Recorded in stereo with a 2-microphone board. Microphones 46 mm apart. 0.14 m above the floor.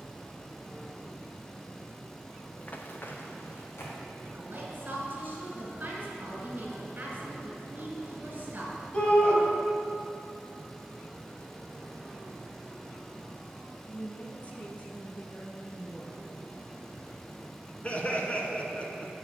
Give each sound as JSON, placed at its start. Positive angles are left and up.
{"t": 2.6, "sound": "running footsteps", "side_deg": 30, "distance_m": 0.9}
{"t": 4.3, "sound": "a woman speaking", "side_deg": -40, "distance_m": 1.8}
{"t": 8.9, "sound": "a shout", "side_deg": 35, "distance_m": 3.0}
{"t": 13.9, "sound": "a woman speaking", "side_deg": 35, "distance_m": 1.2}
{"t": 17.8, "sound": "laughter", "side_deg": 30, "distance_m": 1.2}